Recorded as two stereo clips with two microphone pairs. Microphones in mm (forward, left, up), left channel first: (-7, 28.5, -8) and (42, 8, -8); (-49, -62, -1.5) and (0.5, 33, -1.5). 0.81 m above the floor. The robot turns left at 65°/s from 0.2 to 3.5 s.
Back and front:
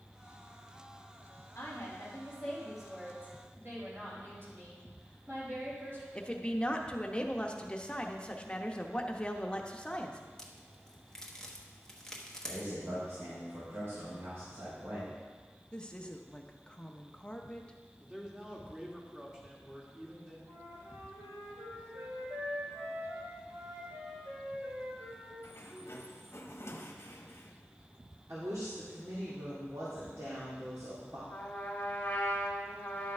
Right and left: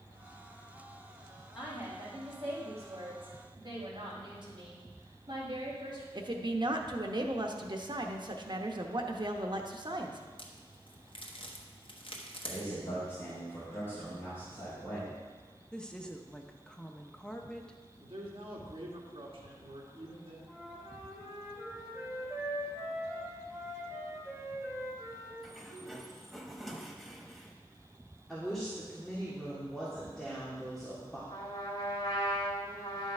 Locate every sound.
1.6 s a woman speaking: 145° left, 4 m; by 6.0 s 20° left, 4 m
6.2 s a woman speaking: 90° left, 0.9 m
10.4 s a crack: 125° right, 1.1 m
12.4 s a man speaking: 50° right, 3.5 m
15.7 s a woman speaking: straight behind, 0.7 m
18.0 s a man speaking: 50° left, 1.7 m
20.5 s a flute: 20° right, 3 m
25.4 s a sliding door: 160° left, 1.1 m
28.3 s a woman speaking: 30° right, 2 m
31.3 s a trumpet: 150° right, 1.8 m